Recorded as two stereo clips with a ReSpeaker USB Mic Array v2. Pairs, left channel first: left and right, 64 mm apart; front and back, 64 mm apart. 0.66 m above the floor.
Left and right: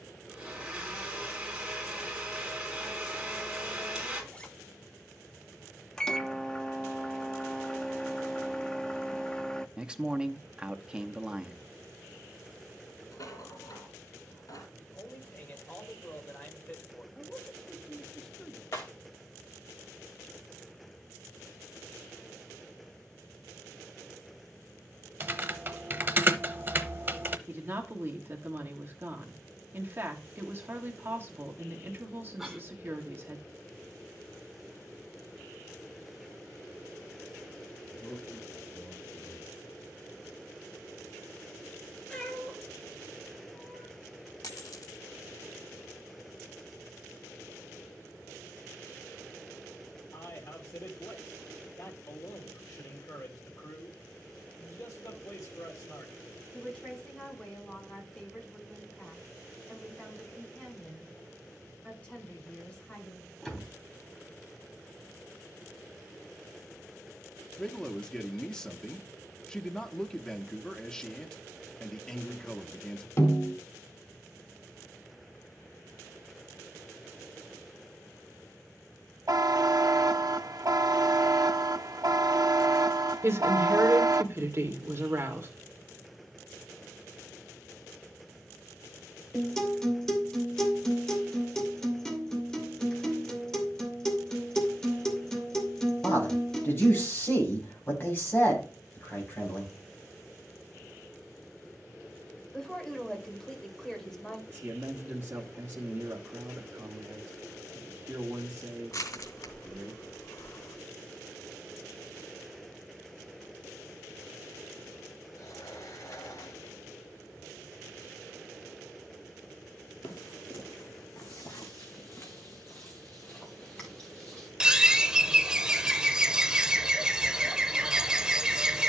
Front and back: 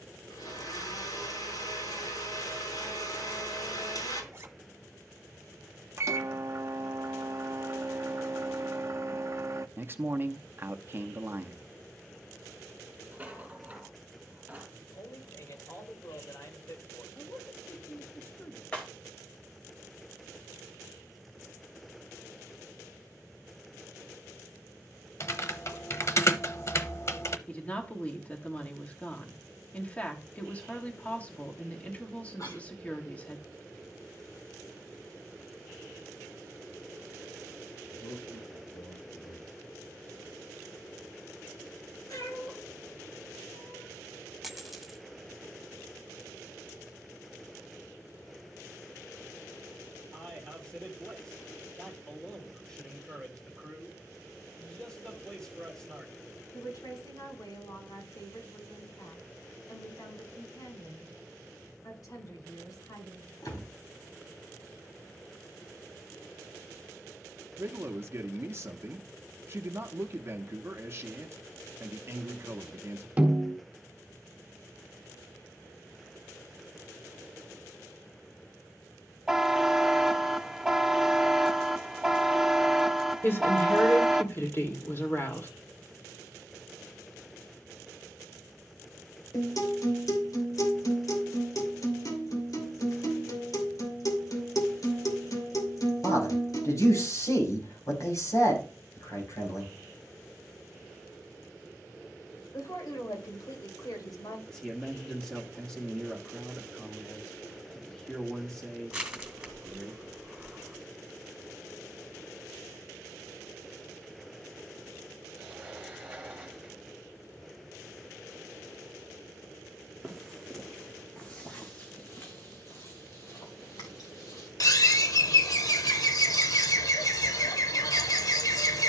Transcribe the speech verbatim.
Next morning, out came the lion. Only thing in all the world that I'm fit for. He did not believe that the money was gone. In fact, it was hardly possible in the interval since the securities had fitted place. That alone should encourage the crew. Just the place for a start. We were tracing our way along our favorite woodland path, and we found a companion of tender years hiding. Nicola was getting me something. She did not look at Vancouver as she entered, and the angry color began to... His inherited cupidity was aroused. Father, did you see what they said? He cried, trembling. The cardinal had completely cleared his mind. He imagined himself passing near a crowd of comrades. He could hear one say, "Here."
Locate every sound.
0.3 s a blender: 10° right, 4.5 m
4.3 s a zipper: 150° left, 1.5 m
6.0 s a microwave: 165° left, 0.6 m
9.8 s a man speaking: 160° right, 0.6 m
13.1 s a rattle: 110° left, 4 m
14.8 s a man speaking: 30° left, 2 m
17.1 s a man speaking: 20° left, 1.0 m
18.7 s breaking glass: 70° left, 2.5 m
25.2 s typing on a keyboard: 40° right, 0.8 m
27.5 s a woman speaking: 55° right, 1.4 m
32.4 s a cough: 5° right, 2.5 m
37.9 s a man speaking: 25° left, 7.5 m
42.1 s a cat meowing: 20° left, 3 m
44.4 s a dropped coin: 95° left, 1.4 m
50.1 s a man speaking: 75° left, 2.5 m
56.5 s a woman speaking: 20° left, 5.5 m
63.4 s a door slam: 10° left, 3 m
67.6 s a man speaking: 160° left, 0.8 m
73.2 s a snare drum: 115° left, 2 m
79.3 s a buzzer: 100° right, 0.5 m
83.2 s a woman speaking: 50° right, 2 m
89.3 s a guitar: 10° left, 2.5 m
96.0 s a man speaking: 35° left, 5 m
102.5 s a woman speaking: 10° left, 2.5 m
104.5 s a man speaking: 75° right, 1.3 m
108.9 s crushing: 105° left, 3 m
115.3 s a sliding door: 110° left, 2.5 m
120.0 s footsteps: 85° left, 3.5 m; by 124.5 s 15° left, 3.5 m
124.6 s a bird: 15° right, 0.6 m